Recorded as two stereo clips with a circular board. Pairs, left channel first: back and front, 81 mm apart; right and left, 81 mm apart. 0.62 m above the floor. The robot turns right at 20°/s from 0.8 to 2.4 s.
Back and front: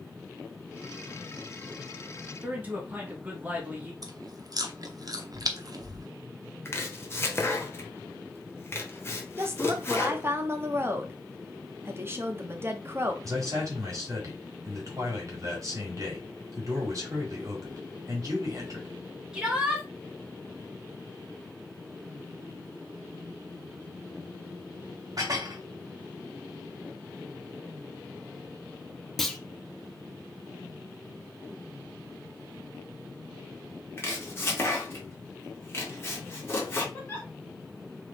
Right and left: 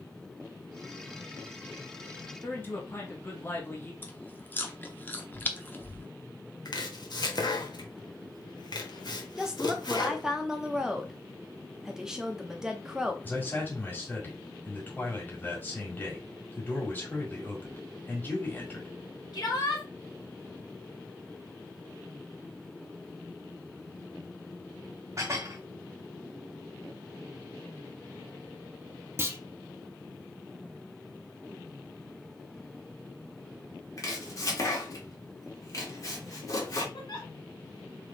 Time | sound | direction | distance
2.4 | a man speaking | 50° right | 1.4 m
4.0 | chewing | 30° right | 0.6 m
6.7 | chopping | 120° right | 0.9 m
9.4 | a woman speaking | 15° left | 0.8 m
13.2 | a man speaking | 30° right | 1.9 m
19.3 | a shout | 80° right | 1.2 m
25.2 | dishes clattering | 40° left | 1.3 m
29.2 | a clunk | 100° left | 0.7 m
34.0 | chopping | 125° right | 1.5 m
36.9 | a giggle | 120° right | 2 m